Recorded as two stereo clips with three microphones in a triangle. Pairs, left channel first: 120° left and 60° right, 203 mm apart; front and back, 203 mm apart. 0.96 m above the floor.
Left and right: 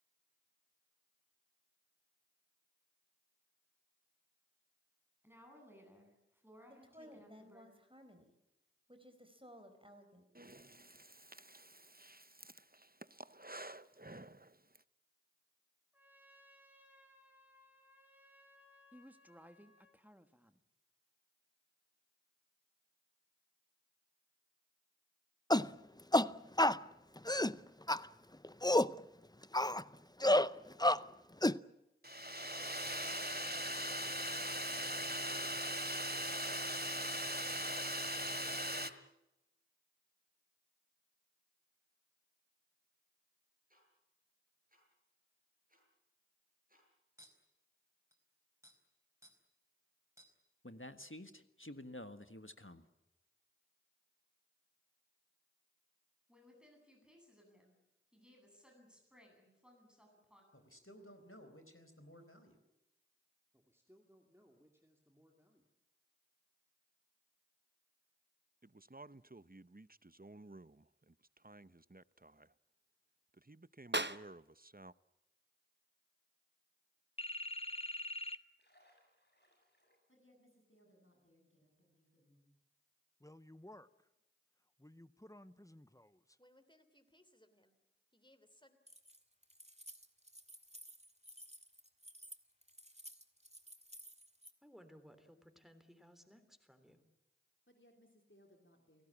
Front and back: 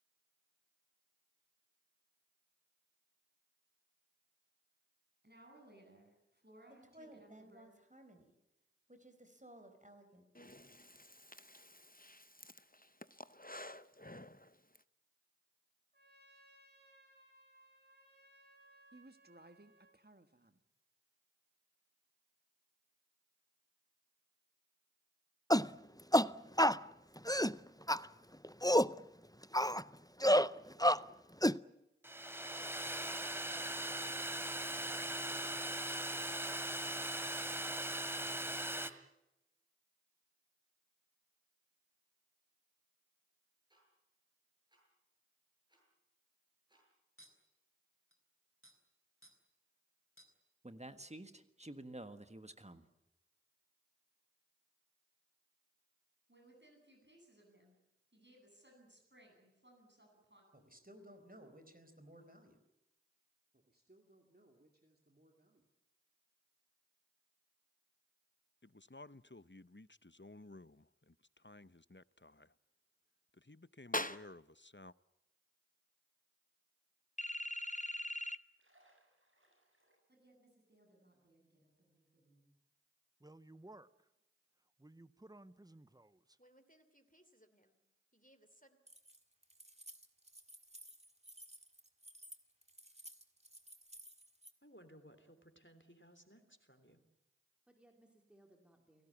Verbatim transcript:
An hour later, Flora The had taken toilet up the that lost bird. harmony, which is the soul of elegant beauty. He was driving a caravan. When that ceased, she would know that he was come. When within a few paces of him, he gave a sudden spring and flung himself upon him. But we still don't know which has the more value. But we still don't know which has the more value. It was not until he had reached his own room and was tying his necktie that he became aware of a sound. But yet Missus Dale did not dare to get up and leave the room. Will you work? Will you put on prison clothes? When within a few paces of him, he gave a sudden... I wonder what he'll pretend he has next from you. But yet Missus Dale did not dare to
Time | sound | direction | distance
5.2 | a woman speaking | 140° right | 8 m
6.7 | a woman speaking | 125° right | 4.5 m
10.3 | breathing | 30° right | 0.7 m
15.9 | a trumpet | 140° right | 6.5 m
18.9 | a woman speaking | 145° right | 1.5 m
25.5 | a shout | 65° left | 0.5 m
32.0 | a hair dryer | 100° right | 1.5 m
43.7 | ticking | 110° right | 8.5 m
47.2 | a clink | 15° left | 4.5 m
50.6 | a man speaking | 125° left | 1.6 m
56.3 | a woman speaking | 145° right | 9.5 m
60.5 | a man speaking | 130° left | 4 m
63.5 | a man speaking | 140° right | 2.5 m
68.6 | a man speaking | 20° right | 0.5 m
73.9 | a clap | 40° right | 0.8 m
77.2 | a phone ringing | 60° left | 0.8 m
78.6 | a splash | 160° left | 8 m
80.1 | a woman speaking | 140° left | 9 m
83.2 | a woman speaking | 160° left | 0.8 m
86.4 | a woman speaking | 50° left | 3 m
88.9 | keys jangling | 120° right | 1.8 m
94.6 | a woman speaking | 30° left | 3.5 m
97.7 | a woman speaking | 95° left | 3.5 m